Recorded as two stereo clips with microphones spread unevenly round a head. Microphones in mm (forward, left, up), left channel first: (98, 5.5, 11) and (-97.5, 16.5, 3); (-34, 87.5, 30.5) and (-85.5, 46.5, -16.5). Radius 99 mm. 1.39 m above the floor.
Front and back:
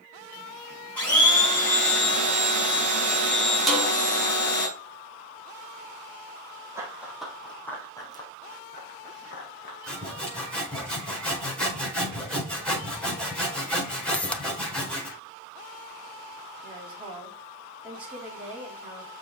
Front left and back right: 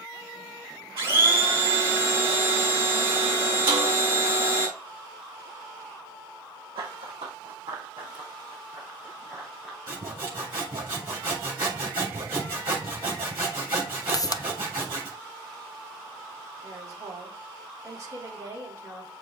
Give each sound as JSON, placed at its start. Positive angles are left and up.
{"t": 1.0, "sound": "a blender", "azimuth_deg": -85, "distance_m": 6.0}
{"t": 3.7, "sound": "a snare drum", "azimuth_deg": -95, "distance_m": 3.0}
{"t": 6.8, "sound": "running footsteps", "azimuth_deg": -105, "distance_m": 2.5}
{"t": 9.9, "sound": "sawing", "azimuth_deg": -90, "distance_m": 5.0}
{"t": 14.1, "sound": "a pop", "azimuth_deg": 80, "distance_m": 0.8}
{"t": 16.6, "sound": "a woman speaking", "azimuth_deg": -100, "distance_m": 4.0}